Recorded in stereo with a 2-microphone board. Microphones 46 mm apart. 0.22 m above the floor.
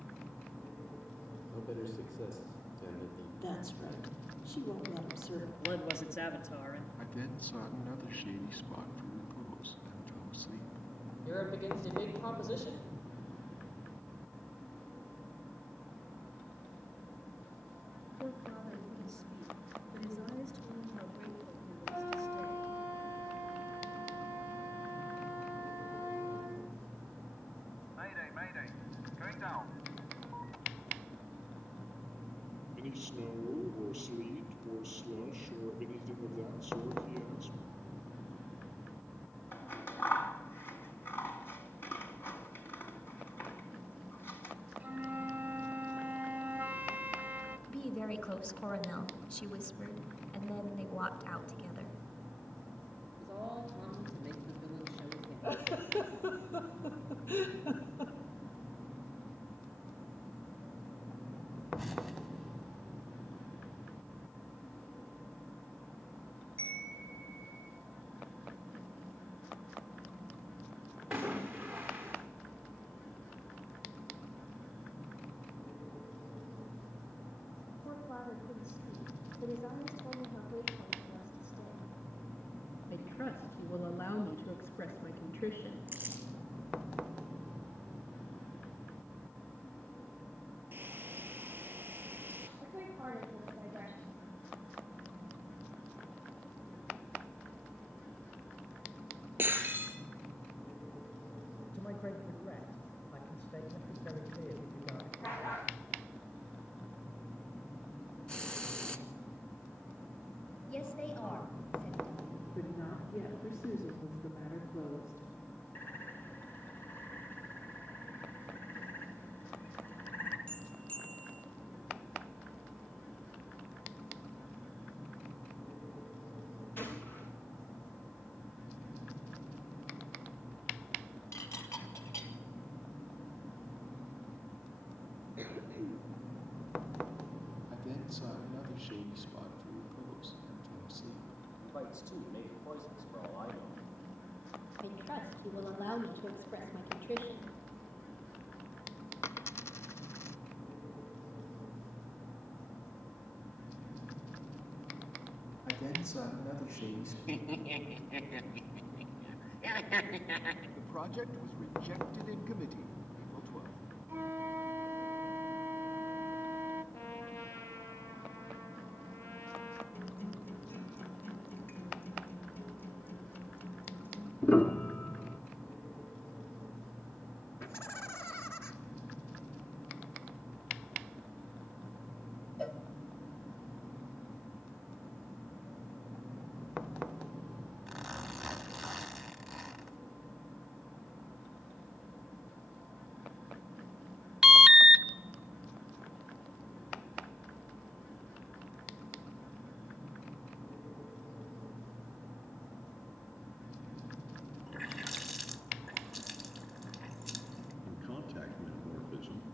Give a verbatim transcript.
No better success than the thief. That's right. She won't let him serve. Blood was its avatar, and I then sought another shady spot for repose and fell asleep. You're up against a big proposition. Poor father wouldn't speak, but his eyes told him how grateful he was to stay. Mayday, mayday. Going down. Any snow, or sleet, or slush, or anything of that sort, he asked. Be very close, Coronel, she whispered, and then they walked out together. It was all Tom to make the villain show again. Father couldn't speak, but his eyes told me how grateful he was to stay. I trust you will allow me to express my contrition. A great-hearted little digression. To my great regret, I can state nothing very clearly regarding this. Yes, they are, said Donnie. But not yet for Susan was the matter closed. I then sought another shady spot for repose and fell asleep. He bites too, maybe poisonous for all I know. I trust you will allow me to express my contrition. I then sought another shady spot. The project was rejected in committee, April twelfth. In contact metamorphism,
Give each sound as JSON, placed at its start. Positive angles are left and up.
{"t": 1.5, "sound": "a man speaking", "side_deg": 65, "distance_m": 6.0}
{"t": 3.4, "sound": "a woman speaking", "side_deg": 70, "distance_m": 6.0}
{"t": 5.6, "sound": "a man speaking", "side_deg": 70, "distance_m": 3.5}
{"t": 7.0, "sound": "a man speaking", "side_deg": 35, "distance_m": 1.8}
{"t": 11.2, "sound": "a woman speaking", "side_deg": 60, "distance_m": 8.0}
{"t": 18.2, "sound": "a woman speaking", "side_deg": 10, "distance_m": 3.5}
{"t": 21.9, "sound": "a flute", "side_deg": 70, "distance_m": 7.5}
{"t": 28.0, "sound": "a man speaking", "side_deg": 10, "distance_m": 1.0}
{"t": 32.8, "sound": "a man speaking", "side_deg": -10, "distance_m": 4.5}
{"t": 39.5, "sound": "scissors", "side_deg": 50, "distance_m": 2.0}
{"t": 44.8, "sound": "a flute", "side_deg": -40, "distance_m": 0.7}
{"t": 47.7, "sound": "a woman speaking", "side_deg": 35, "distance_m": 2.0}
{"t": 53.1, "sound": "a woman speaking", "side_deg": -5, "distance_m": 3.5}
{"t": 55.4, "sound": "a giggle", "side_deg": 55, "distance_m": 3.0}
{"t": 61.8, "sound": "an explosion", "side_deg": 0, "distance_m": 0.5}
{"t": 66.6, "sound": "a chime", "side_deg": 25, "distance_m": 4.0}
{"t": 71.1, "sound": "a splash", "side_deg": -15, "distance_m": 6.5}
{"t": 77.8, "sound": "a woman speaking", "side_deg": 75, "distance_m": 7.5}
{"t": 82.9, "sound": "a woman speaking", "side_deg": 60, "distance_m": 2.5}
{"t": 85.9, "sound": "crumpling", "side_deg": -40, "distance_m": 4.0}
{"t": 90.7, "sound": "frying", "side_deg": -50, "distance_m": 3.5}
{"t": 92.6, "sound": "a woman speaking", "side_deg": -45, "distance_m": 6.5}
{"t": 99.4, "sound": "breaking glass", "side_deg": -45, "distance_m": 4.0}
{"t": 101.7, "sound": "a man speaking", "side_deg": 45, "distance_m": 3.0}
{"t": 105.2, "sound": "a dog barking", "side_deg": 70, "distance_m": 7.5}
{"t": 108.3, "sound": "a hiss", "side_deg": 20, "distance_m": 2.5}
{"t": 110.7, "sound": "a woman speaking", "side_deg": 45, "distance_m": 4.0}
{"t": 112.5, "sound": "a woman speaking", "side_deg": 65, "distance_m": 4.0}
{"t": 115.8, "sound": "a bird", "side_deg": 45, "distance_m": 3.5}
{"t": 120.5, "sound": "a bell", "side_deg": 25, "distance_m": 2.0}
{"t": 126.8, "sound": "a gunshot", "side_deg": 45, "distance_m": 4.5}
{"t": 131.3, "sound": "dishes clattering", "side_deg": 75, "distance_m": 3.5}
{"t": 135.4, "sound": "a cough", "side_deg": -45, "distance_m": 4.0}
{"t": 137.7, "sound": "a man speaking", "side_deg": 0, "distance_m": 7.0}
{"t": 141.6, "sound": "a man speaking", "side_deg": 80, "distance_m": 6.5}
{"t": 144.8, "sound": "a woman speaking", "side_deg": 45, "distance_m": 6.0}
{"t": 149.2, "sound": "a dropped coin", "side_deg": 75, "distance_m": 0.5}
{"t": 155.7, "sound": "a man speaking", "side_deg": 80, "distance_m": 9.5}
{"t": 157.3, "sound": "laughter", "side_deg": 30, "distance_m": 1.9}
{"t": 160.8, "sound": "a man speaking", "side_deg": 30, "distance_m": 1.5}
{"t": 164.1, "sound": "a flute", "side_deg": -55, "distance_m": 0.6}
{"t": 166.9, "sound": "a trumpet", "side_deg": 75, "distance_m": 3.0}
{"t": 169.9, "sound": "a guitar", "side_deg": 40, "distance_m": 3.5}
{"t": 174.4, "sound": "a piano", "side_deg": 45, "distance_m": 1.0}
{"t": 177.6, "sound": "laughter", "side_deg": 65, "distance_m": 3.5}
{"t": 182.6, "sound": "a cowbell", "side_deg": 30, "distance_m": 1.5}
{"t": 187.9, "sound": "a zipper", "side_deg": 0, "distance_m": 1.3}
{"t": 194.4, "sound": "an alarm", "side_deg": -15, "distance_m": 0.7}
{"t": 204.7, "sound": "a running tap", "side_deg": 0, "distance_m": 1.0}
{"t": 207.8, "sound": "a man speaking", "side_deg": 0, "distance_m": 2.5}